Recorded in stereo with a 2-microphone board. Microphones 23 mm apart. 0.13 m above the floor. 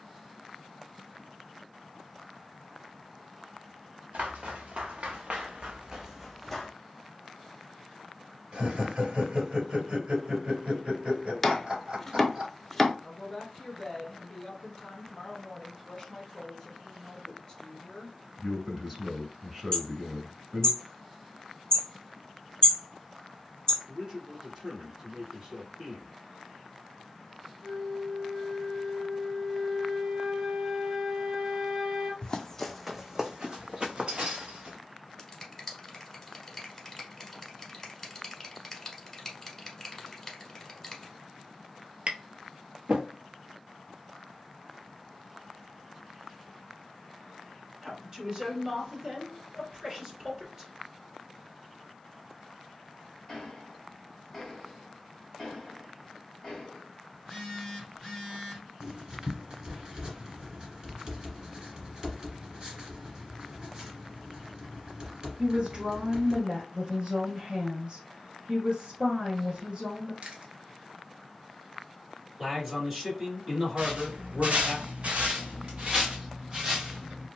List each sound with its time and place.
4.1 s footsteps: 80° right, 1.1 m; by 6.7 s 20° left (ahead or behind), 0.5 m
8.5 s laughter: 45° right (ahead or behind), 1.4 m
11.4 s chopping: 10° left (ahead or behind), 0.7 m
13.0 s a woman speaking: 25° left (ahead or behind), 1.8 m
18.4 s a man speaking: 15° right (ahead or behind), 1.1 m
19.7 s hammering: 35° left (ahead or behind), 1.4 m
23.9 s a man speaking: 10° right (ahead or behind), 1.9 m
27.6 s a flute: 20° right (ahead or behind), 0.7 m
32.2 s running footsteps: 35° left (ahead or behind), 0.5 m; by 34.8 s 55° right (ahead or behind), 1.2 m
35.2 s a finger snap: 20° left (ahead or behind), 1.1 m
42.1 s tapping: 60° right (ahead or behind), 0.5 m
47.8 s a woman speaking: 30° right (ahead or behind), 1.8 m
53.3 s ticking: 20° left (ahead or behind), 1.4 m
57.1 s a phone buzzing: centre (ahead or behind), 1.9 m
58.8 s writing: 30° right (ahead or behind), 1.9 m
65.4 s a woman speaking: 30° right (ahead or behind), 1.5 m
70.2 s chewing: 50° right (ahead or behind), 0.8 m
72.4 s a man speaking: 20° right (ahead or behind), 2.0 m
73.8 s footsteps: 45° right (ahead or behind), 0.7 m; by 77.3 s 25° right (ahead or behind), 1.4 m